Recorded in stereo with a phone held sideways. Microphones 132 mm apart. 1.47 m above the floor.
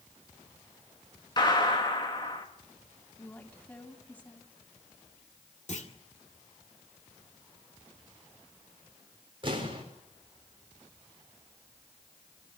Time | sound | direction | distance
1.4 | a gunshot | 30° left (ahead or behind) | 3 m
3.2 | a woman speaking | 15° left (ahead or behind) | 3.5 m
5.7 | a clunk | 60° left (ahead or behind) | 2.0 m
9.4 | an explosion | 40° right (ahead or behind) | 4 m